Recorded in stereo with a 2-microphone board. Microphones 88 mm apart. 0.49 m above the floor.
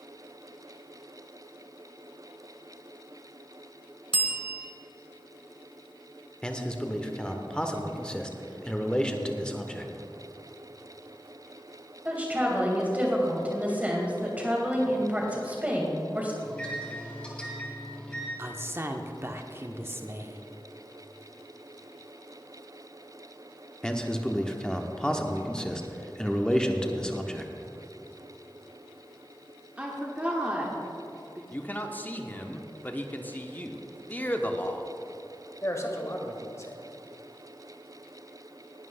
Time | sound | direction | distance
4.1 | a bell | 70° left (ahead or behind) | 1.4 m
6.4 | a man speaking | 10° left (ahead or behind) | 1.1 m
12.1 | a woman speaking | 15° right (ahead or behind) | 3 m
16.4 | a microwave | 10° left (ahead or behind) | 2.5 m
18.4 | a man speaking | 30° right (ahead or behind) | 0.8 m
23.8 | a man speaking | 10° left (ahead or behind) | 0.9 m
29.8 | a woman speaking | 15° right (ahead or behind) | 1.3 m
31.5 | a man speaking | 20° left (ahead or behind) | 0.8 m
35.6 | a man speaking | 35° left (ahead or behind) | 1.8 m